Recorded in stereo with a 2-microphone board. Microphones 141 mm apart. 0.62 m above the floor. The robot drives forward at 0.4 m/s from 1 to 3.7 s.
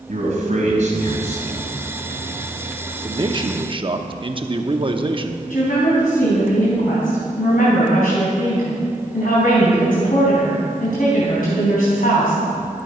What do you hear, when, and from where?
0.1 s a man speaking: 55° right (ahead or behind), 4 m
3.0 s a man speaking: 30° right (ahead or behind), 1.1 m; by 5.4 s 35° right (ahead or behind), 0.9 m
5.5 s a woman speaking: 75° left (ahead or behind), 4 m